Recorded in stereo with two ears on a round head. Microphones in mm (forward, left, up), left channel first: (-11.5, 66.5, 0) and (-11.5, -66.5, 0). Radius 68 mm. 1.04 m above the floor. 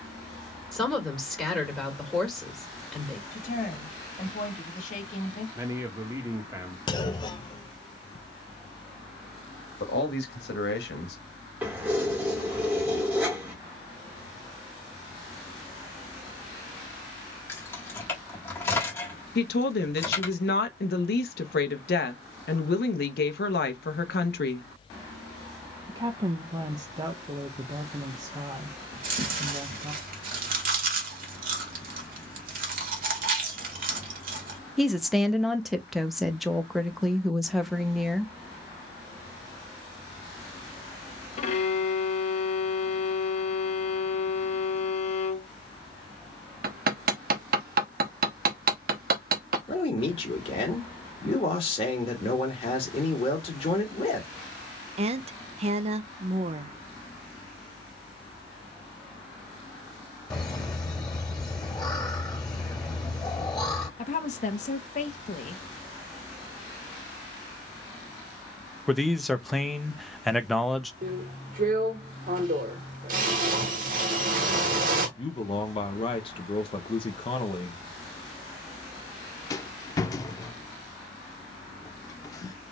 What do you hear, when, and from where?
0.7 s a woman speaking: 5° left (ahead or behind), 2.0 m
3.3 s a woman speaking: 50° left (ahead or behind), 2.5 m
5.5 s a man speaking: 20° right (ahead or behind), 1.4 m
6.9 s a clunk: 25° left (ahead or behind), 0.5 m
9.8 s a man speaking: 75° left (ahead or behind), 1.5 m
11.6 s keys jangling: 10° right (ahead or behind), 1.7 m
17.5 s keys jangling: 15° left (ahead or behind), 1.5 m
19.4 s a woman speaking: 65° left (ahead or behind), 0.9 m
25.9 s a woman speaking: 25° right (ahead or behind), 0.7 m
28.9 s chewing: 60° right (ahead or behind), 1.7 m
34.8 s a woman speaking: centre (ahead or behind), 0.6 m
41.4 s a violin: 45° left (ahead or behind), 0.7 m
46.6 s hammering: 65° right (ahead or behind), 1.0 m
49.7 s a man speaking: 35° left (ahead or behind), 2 m
55.0 s a woman speaking: 40° right (ahead or behind), 0.5 m
60.3 s laughter: 10° left (ahead or behind), 2 m
64.0 s a woman speaking: 45° left (ahead or behind), 0.9 m
68.9 s a man speaking: centre (ahead or behind), 0.6 m
71.0 s a drill: 55° right (ahead or behind), 1.5 m
75.2 s a man speaking: 30° left (ahead or behind), 0.7 m
79.5 s a rattle: 20° left (ahead or behind), 0.6 m